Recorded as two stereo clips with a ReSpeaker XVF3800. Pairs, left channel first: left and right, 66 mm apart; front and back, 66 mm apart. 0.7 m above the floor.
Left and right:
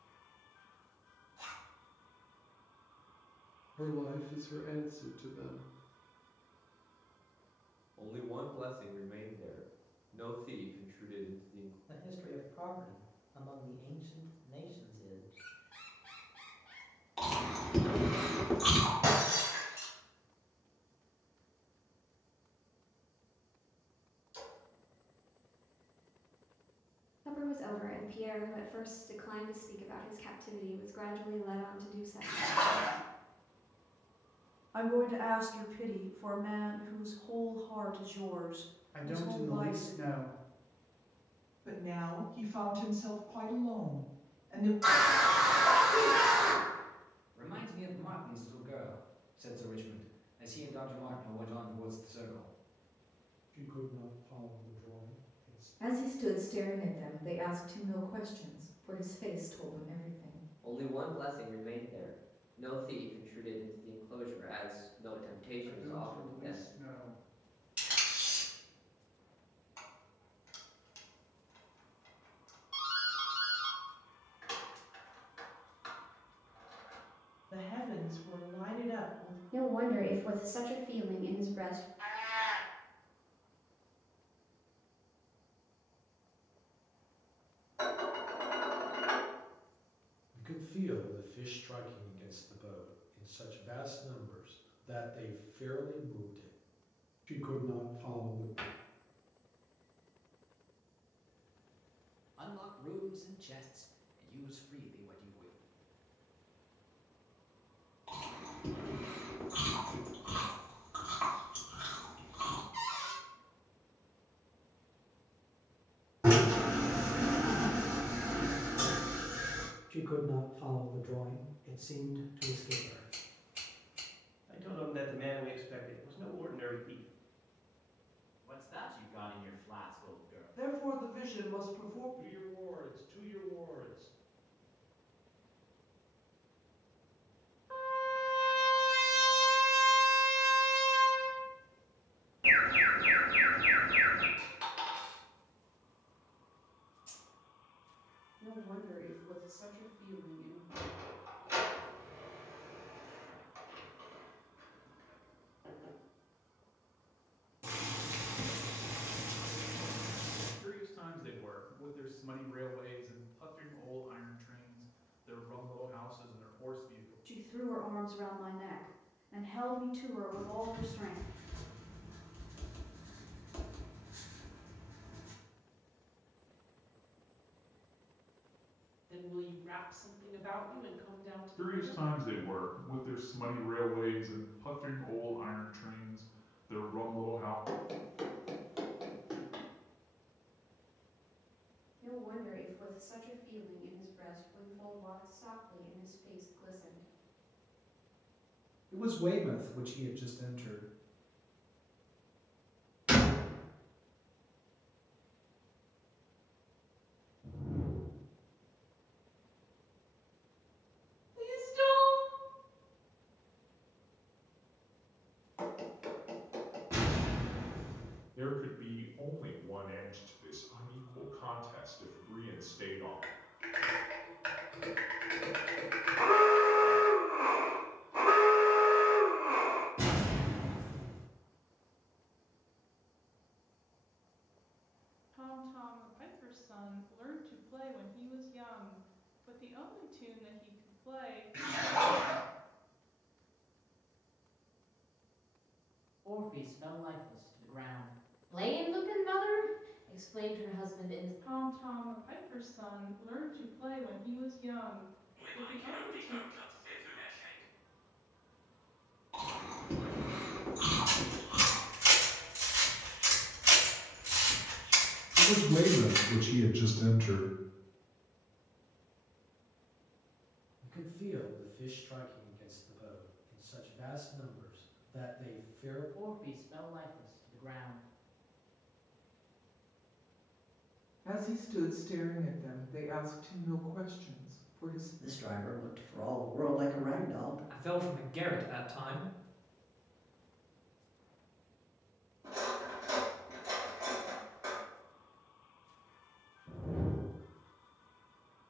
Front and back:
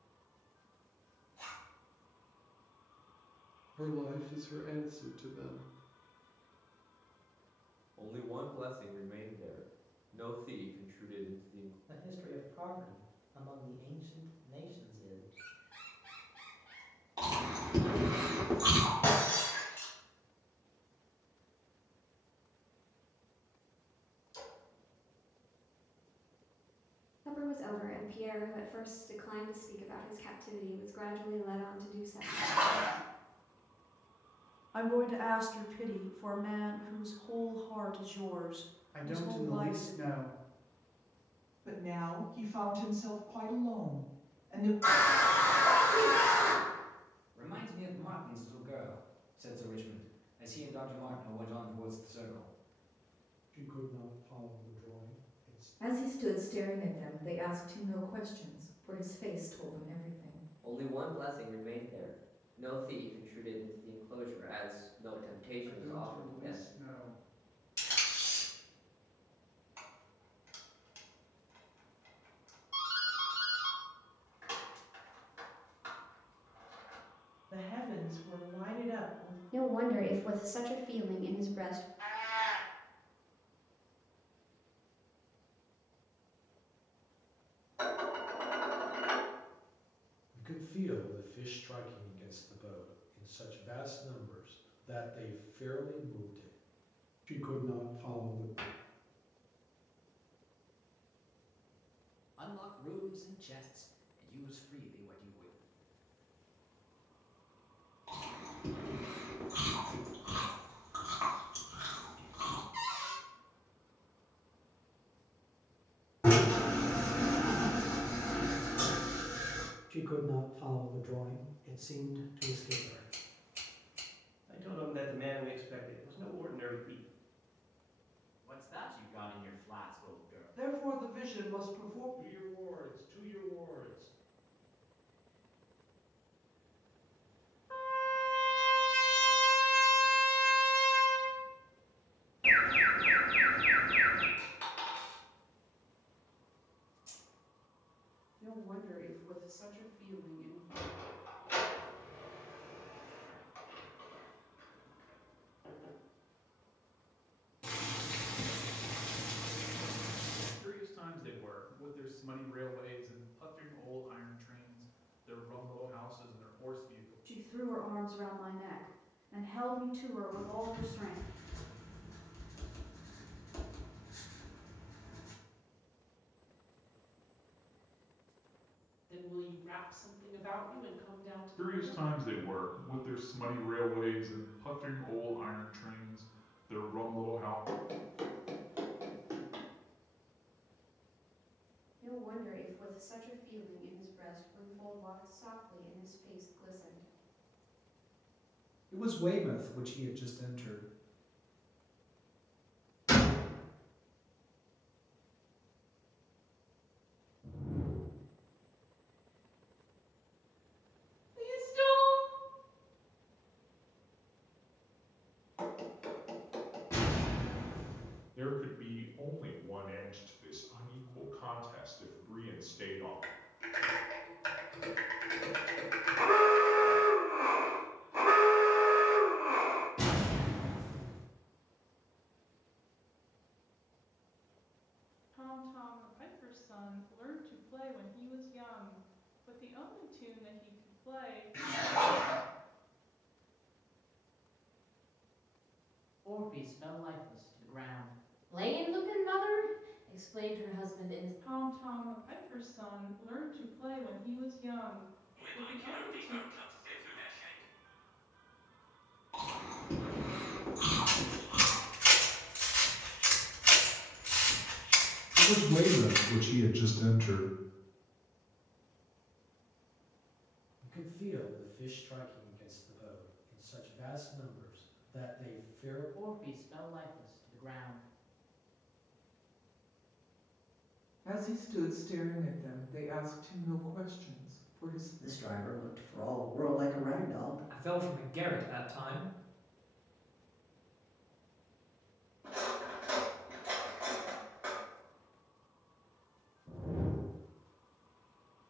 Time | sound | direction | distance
1.4 | a zipper | 65° right | 1.4 m
3.8 | a woman speaking | 110° left | 0.5 m
8.0 | a man speaking | 140° right | 0.5 m
11.9 | a man speaking | 145° left | 0.7 m
15.3 | a squeak | 45° left | 0.5 m
17.2 | chewing | straight behind | 0.7 m
19.0 | breaking glass | 50° right | 1.7 m
24.3 | a splash | 25° right | 0.9 m
27.2 | a woman speaking | 40° left | 0.5 m
32.2 | a splash | 140° left | 0.7 m
34.7 | a woman speaking | 95° right | 0.6 m
38.9 | a man speaking | 50° left | 0.7 m
41.6 | a woman speaking | 135° right | 1.8 m
44.8 | a scream | 5° right | 0.5 m
47.4 | a man speaking | 145° right | 0.9 m
53.5 | a man speaking | 110° right | 1.3 m
55.8 | a woman speaking | 20° left | 1.2 m
60.6 | a man speaking | 155° left | 1.0 m
65.7 | a man speaking | 140° right | 1.4 m
67.8 | tape being pulled | 25° right | 1.4 m
69.8 | keys jangling | 130° left | 0.7 m
72.7 | a doorbell | straight behind | 1.4 m
77.5 | a woman speaking | 140° left | 0.7 m
79.5 | a woman speaking | 105° right | 0.6 m
82.0 | a cat meowing | 35° right | 1.4 m
87.8 | dishes clattering | 130° right | 1.5 m
90.3 | a man speaking | 40° right | 0.6 m
97.3 | a man speaking | 125° right | 0.7 m
98.6 | a cupboard door | 175° left | 0.7 m
102.4 | a man speaking | 30° right | 0.5 m
108.1 | chewing | 150° right | 1.1 m
112.7 | a cupboard door | 145° left | 1.3 m
116.2 | a drill | 50° right | 1.7 m
119.9 | a man speaking | 60° left | 0.5 m
122.4 | scissors | 145° right | 1.4 m
124.5 | a man speaking | 150° right | 0.7 m
128.4 | a man speaking | 25° left | 0.8 m
130.6 | a woman speaking | 120° left | 0.7 m
132.2 | a man speaking | 5° left | 0.9 m
137.7 | a trumpet | 5° right | 1.0 m
142.4 | an alarm | 70° right | 0.5 m
144.4 | a dropped coin | 35° right | 0.8 m
147.1 | keys jangling | 145° left | 0.7 m
148.4 | a woman speaking | 75° right | 1.2 m
150.7 | a sliding door | 50° right | 0.6 m
157.6 | boiling | 60° right | 0.6 m
160.6 | a man speaking | 45° left | 0.8 m
167.2 | a woman speaking | 170° right | 0.5 m
170.3 | writing | 35° right | 0.8 m
179.1 | a woman speaking | 45° right | 1.7 m
181.6 | a man speaking | 70° left | 0.6 m
187.7 | running footsteps | 15° left | 0.9 m
192.0 | a woman speaking | 135° right | 1.6 m
198.9 | a man speaking | 65° right | 0.8 m
203.1 | a door slam | 20° right | 0.8 m
207.4 | a whoosh | 110° right | 1.0 m
211.4 | crying | 45° right | 1.8 m
215.6 | running footsteps | 60° left | 0.8 m
216.9 | an explosion | 45° right | 1.0 m
218.4 | a man speaking | 105° right | 0.8 m
223.2 | typing on a keyboard | 20° right | 0.6 m
226.2 | an alarm | 150° right | 1.4 m
230.0 | an explosion | 75° right | 1.0 m
235.3 | a woman speaking | 35° right | 0.5 m
241.5 | a splash | 30° right | 1.5 m
246.2 | a man speaking | 75° right | 1.0 m
248.5 | a woman speaking | 155° left | 1.3 m
251.4 | a woman speaking | 115° right | 1.1 m
255.4 | whispering | 145° right | 1.6 m
259.3 | chewing | 35° right | 1.1 m
261.1 | a camera shutter | 60° right | 1.5 m
265.4 | a man speaking | 35° right | 1.7 m
270.8 | a man speaking | 30° right | 1.3 m
276.1 | a man speaking | 85° right | 0.9 m
281.2 | a woman speaking | 30° left | 1.0 m
285.2 | a man speaking | 10° right | 0.7 m
287.7 | a man speaking | 165° right | 0.7 m
292.4 | cutlery clinking | 115° right | 1.0 m
296.7 | a whoosh | 175° left | 0.6 m